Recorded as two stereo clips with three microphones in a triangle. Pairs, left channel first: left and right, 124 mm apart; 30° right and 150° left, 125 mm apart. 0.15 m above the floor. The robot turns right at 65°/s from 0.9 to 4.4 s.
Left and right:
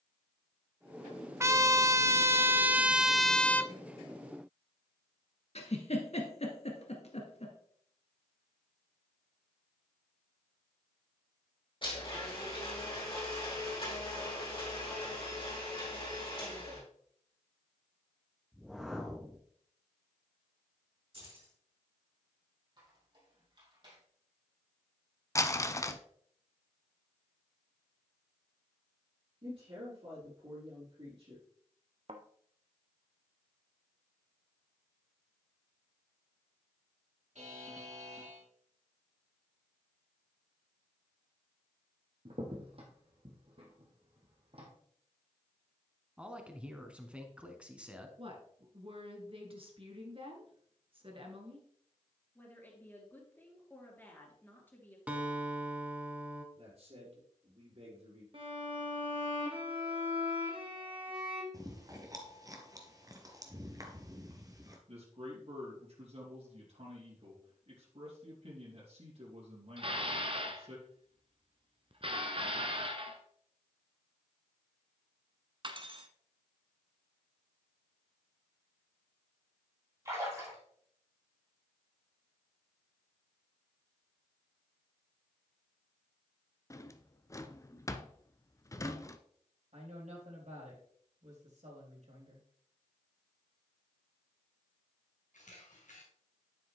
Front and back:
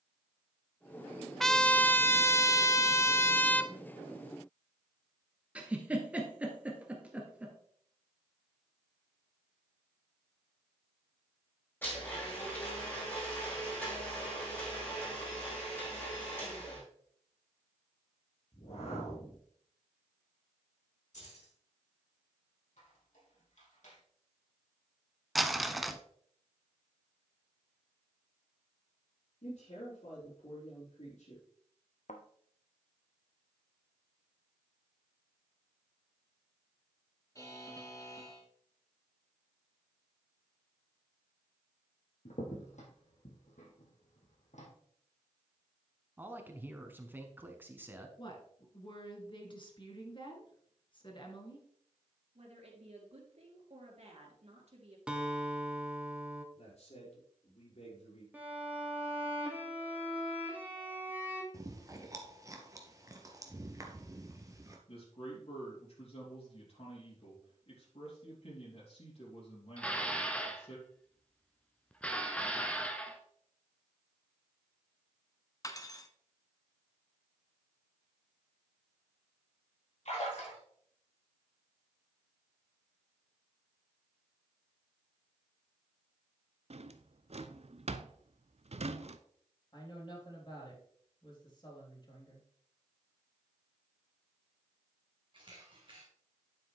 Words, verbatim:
You terrified the poor young creature. All I can hear are some faint clicks, he said. What? Were they disputing then? Said Emily. Whether it be a good thing or a bad not to be afraid. That said, we beg to be. This great bird, which resembles the Etana eagle, expressed the opinion that Sita was in language. Said I know nothing about it, was the sullen rejoinder.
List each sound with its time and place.
1.4 s a trumpet: 115° right, 0.5 m; by 3.7 s 35° left, 0.5 m
5.5 s a giggle: 70° left, 1.5 m
11.8 s a blender: 40° left, 4.5 m
18.5 s a whoosh: 5° right, 3.5 m
21.1 s keys jangling: 50° right, 5 m
22.8 s a squeak: 40° right, 4 m
25.4 s crumpling: 60° left, 0.6 m
29.4 s a woman speaking: 45° right, 5 m
32.1 s a thud: 50° right, 1.1 m
37.4 s a buzzer: 90° right, 3.5 m
42.2 s a crack: 50° right, 2.5 m
46.2 s a man speaking: 160° right, 1.2 m
48.2 s a woman speaking: 65° right, 2 m
52.4 s a woman speaking: 160° left, 2.5 m
55.1 s a guitar: 145° right, 1.1 m
56.5 s a man speaking: 55° right, 4.5 m
58.3 s a violin: 135° right, 1.7 m
61.5 s chewing: 150° right, 1.2 m
64.9 s a man speaking: 60° right, 4 m
69.8 s dishes clattering: 110° right, 1.1 m
75.6 s cutlery clinking: 75° right, 0.7 m
80.0 s a splash: 25° right, 5 m
86.7 s a drawer: 150° left, 0.5 m
89.7 s a woman speaking: 80° right, 4 m
95.3 s a camera shutter: 100° left, 2 m